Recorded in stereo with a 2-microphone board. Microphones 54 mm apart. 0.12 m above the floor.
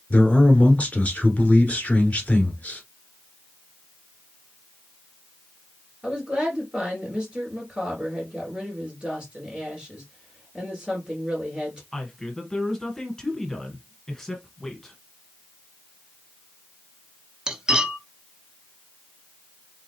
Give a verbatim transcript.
There are amongst us who believe strange things. I was glad to find that Mister Micawber had got rid of his dust and ashes, and that something really had... I fear that there is nothing to be done, except wait.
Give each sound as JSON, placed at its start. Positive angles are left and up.
{"t": 0.1, "sound": "a man speaking", "side_deg": 25, "distance_m": 1.3}
{"t": 6.0, "sound": "a woman speaking", "side_deg": -20, "distance_m": 2.5}
{"t": 11.9, "sound": "a woman speaking", "side_deg": 10, "distance_m": 1.4}
{"t": 17.5, "sound": "cutlery clinking", "side_deg": -15, "distance_m": 0.6}